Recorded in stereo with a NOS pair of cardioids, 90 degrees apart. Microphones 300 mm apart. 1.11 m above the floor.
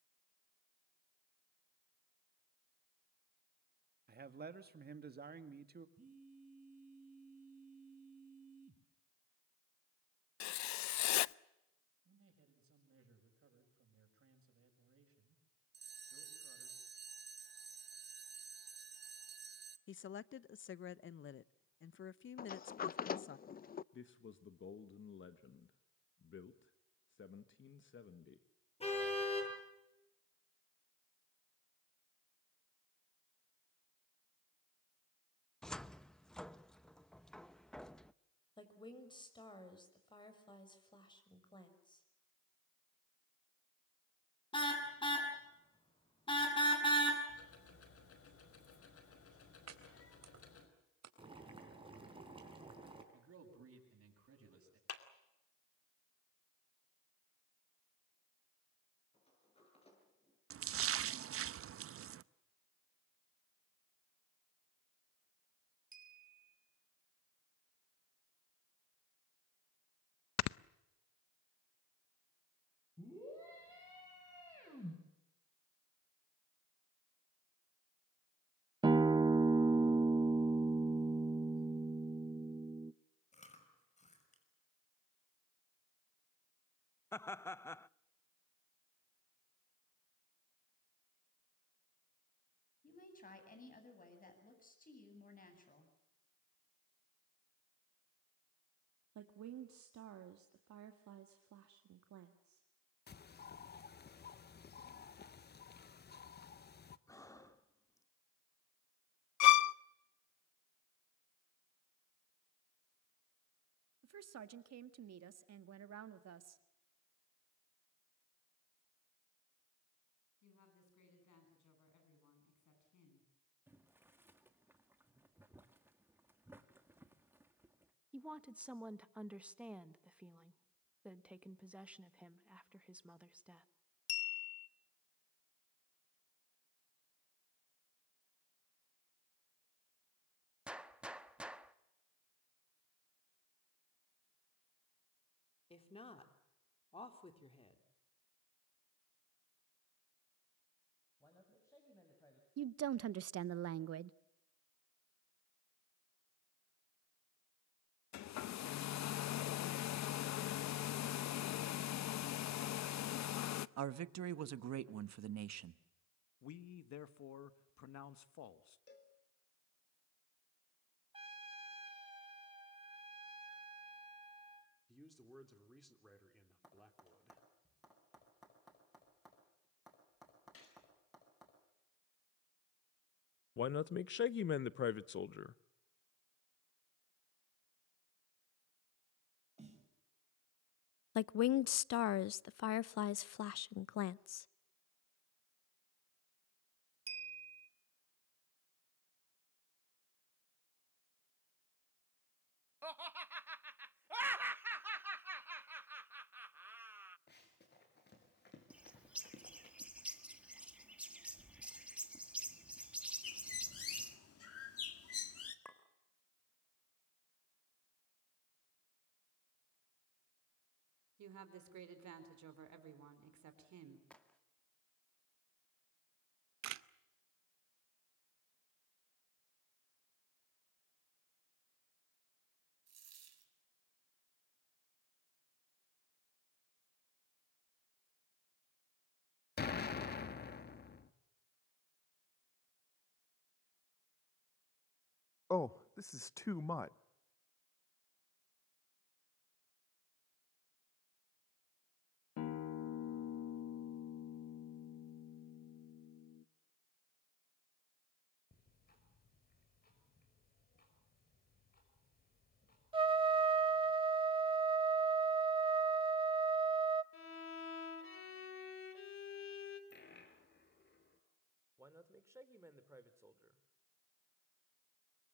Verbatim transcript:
I have letters from him desiring me to. When they had in some measure recovered from their trance of admiration, Joe Trotter. He selected a cigarette and lit it, and for a few minutes puffed and sucked. This was the Golden Legend, built seventeen seventy. Like winged stars, the fireflies flash and glance. The girl breathed an incredulous. Ha ha ha ha! You may try any other way that looks to you more natural. Like winged stars, the fireflies flash and glance. The first sergeant came to meet us and went around with us. You have this great advantage over everyone except him. He wanted someone to understand the feeling that had taken possession of him after his mother's death. If not, off with your head. Why not let Shaggy Man try this? You don't understand the language. Our victory was a great one for the nation. We, therefore, pronounce false. To use the words of a recent writer in Blackwood. Why not make Shaggy Man the private soldier? Like winged stars, the fireflies flash and glance. You have this great advantage over everyone except him. Oh, this is too much. Why not make Shaggy Man the private soldier?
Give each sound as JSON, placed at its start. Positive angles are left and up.
{"t": 4.1, "sound": "a man speaking", "azimuth_deg": -30, "distance_m": 2.0}
{"t": 6.0, "sound": "a phone buzzing", "azimuth_deg": -25, "distance_m": 8.0}
{"t": 10.4, "sound": "writing", "azimuth_deg": 70, "distance_m": 0.5}
{"t": 12.1, "sound": "a man speaking", "azimuth_deg": -50, "distance_m": 7.0}
{"t": 15.7, "sound": "a bell", "azimuth_deg": -35, "distance_m": 1.1}
{"t": 19.9, "sound": "a woman speaking", "azimuth_deg": 40, "distance_m": 0.7}
{"t": 22.4, "sound": "a sliding door", "azimuth_deg": 30, "distance_m": 0.5}
{"t": 23.9, "sound": "a man speaking", "azimuth_deg": 40, "distance_m": 1.4}
{"t": 28.8, "sound": "a car horn", "azimuth_deg": 20, "distance_m": 9.5}
{"t": 35.6, "sound": "a cupboard door", "azimuth_deg": 0, "distance_m": 0.7}
{"t": 38.6, "sound": "a woman speaking", "azimuth_deg": 15, "distance_m": 6.5}
{"t": 44.5, "sound": "a car horn", "azimuth_deg": 15, "distance_m": 7.5}
{"t": 47.3, "sound": "ticking", "azimuth_deg": 50, "distance_m": 5.0}
{"t": 49.7, "sound": "chopping", "azimuth_deg": -60, "distance_m": 3.5}
{"t": 51.2, "sound": "boiling", "azimuth_deg": -15, "distance_m": 5.0}
{"t": 53.1, "sound": "a man speaking", "azimuth_deg": -50, "distance_m": 7.0}
{"t": 54.9, "sound": "a clap", "azimuth_deg": 50, "distance_m": 2.5}
{"t": 59.1, "sound": "a sliding door", "azimuth_deg": 20, "distance_m": 9.5}
{"t": 60.5, "sound": "a splash", "azimuth_deg": -50, "distance_m": 0.7}
{"t": 65.9, "sound": "a clink", "azimuth_deg": -30, "distance_m": 5.0}
{"t": 70.4, "sound": "snoring", "azimuth_deg": 65, "distance_m": 0.6}
{"t": 73.0, "sound": "a scream", "azimuth_deg": 15, "distance_m": 9.5}
{"t": 78.8, "sound": "a guitar", "azimuth_deg": -15, "distance_m": 0.8}
{"t": 83.3, "sound": "chewing", "azimuth_deg": 25, "distance_m": 6.0}
{"t": 87.1, "sound": "laughter", "azimuth_deg": 10, "distance_m": 0.5}
{"t": 92.8, "sound": "a woman speaking", "azimuth_deg": 30, "distance_m": 9.0}
{"t": 99.2, "sound": "a woman speaking", "azimuth_deg": -65, "distance_m": 2.0}
{"t": 103.1, "sound": "a bird", "azimuth_deg": 35, "distance_m": 1.0}
{"t": 107.1, "sound": "breathing", "azimuth_deg": 10, "distance_m": 2.0}
{"t": 109.4, "sound": "a violin", "azimuth_deg": 65, "distance_m": 0.6}
{"t": 114.0, "sound": "a woman speaking", "azimuth_deg": -60, "distance_m": 1.9}
{"t": 120.4, "sound": "a woman speaking", "azimuth_deg": 65, "distance_m": 9.5}
{"t": 123.7, "sound": "boiling", "azimuth_deg": -5, "distance_m": 2.0}
{"t": 128.1, "sound": "a woman speaking", "azimuth_deg": -5, "distance_m": 1.6}
{"t": 134.1, "sound": "a clink", "azimuth_deg": 55, "distance_m": 0.9}
{"t": 140.7, "sound": "a gunshot", "azimuth_deg": -5, "distance_m": 1.1}
{"t": 145.7, "sound": "a woman speaking", "azimuth_deg": 20, "distance_m": 4.0}
{"t": 151.2, "sound": "a man speaking", "azimuth_deg": 10, "distance_m": 7.5}
{"t": 152.6, "sound": "a woman speaking", "azimuth_deg": -60, "distance_m": 0.9}
{"t": 158.1, "sound": "a hair dryer", "azimuth_deg": 65, "distance_m": 0.7}
{"t": 163.8, "sound": "a man speaking", "azimuth_deg": -60, "distance_m": 1.3}
{"t": 166.4, "sound": "a man speaking", "azimuth_deg": 65, "distance_m": 1.4}
{"t": 168.9, "sound": "a cowbell", "azimuth_deg": 35, "distance_m": 3.5}
{"t": 171.1, "sound": "a trumpet", "azimuth_deg": -20, "distance_m": 8.0}
{"t": 174.9, "sound": "a man speaking", "azimuth_deg": 0, "distance_m": 3.0}
{"t": 176.6, "sound": "tapping", "azimuth_deg": 0, "distance_m": 9.5}
{"t": 180.5, "sound": "a gunshot", "azimuth_deg": 50, "distance_m": 8.5}
{"t": 183.6, "sound": "a man speaking", "azimuth_deg": 40, "distance_m": 0.7}
{"t": 189.6, "sound": "a snare drum", "azimuth_deg": -20, "distance_m": 4.5}
{"t": 191.2, "sound": "a woman speaking", "azimuth_deg": 60, "distance_m": 0.6}
{"t": 197.1, "sound": "a clink", "azimuth_deg": -20, "distance_m": 0.7}
{"t": 202.8, "sound": "laughter", "azimuth_deg": -5, "distance_m": 0.5}
{"t": 207.3, "sound": "running footsteps", "azimuth_deg": 35, "distance_m": 6.5}
{"t": 208.7, "sound": "a bird", "azimuth_deg": -5, "distance_m": 1.5}
{"t": 213.2, "sound": "a bird", "azimuth_deg": 50, "distance_m": 1.9}
{"t": 215.7, "sound": "a clink", "azimuth_deg": 5, "distance_m": 3.0}
{"t": 221.2, "sound": "a woman speaking", "azimuth_deg": -70, "distance_m": 4.0}
{"t": 224.1, "sound": "a crack", "azimuth_deg": 5, "distance_m": 2.0}
{"t": 226.6, "sound": "a camera shutter", "azimuth_deg": -65, "distance_m": 0.8}
{"t": 232.9, "sound": "a dropped coin", "azimuth_deg": -60, "distance_m": 4.5}
{"t": 239.6, "sound": "an explosion", "azimuth_deg": 35, "distance_m": 1.3}
{"t": 245.5, "sound": "a man speaking", "azimuth_deg": 10, "distance_m": 0.6}
{"t": 252.4, "sound": "a guitar", "azimuth_deg": 65, "distance_m": 1.0}
{"t": 258.5, "sound": "ticking", "azimuth_deg": 30, "distance_m": 7.0}
{"t": 262.9, "sound": "a trumpet", "azimuth_deg": -15, "distance_m": 1.0}
{"t": 267.1, "sound": "a violin", "azimuth_deg": 45, "distance_m": 3.5}
{"t": 269.9, "sound": "a dropped coin", "azimuth_deg": 35, "distance_m": 3.5}
{"t": 271.8, "sound": "a man speaking", "azimuth_deg": -10, "distance_m": 3.0}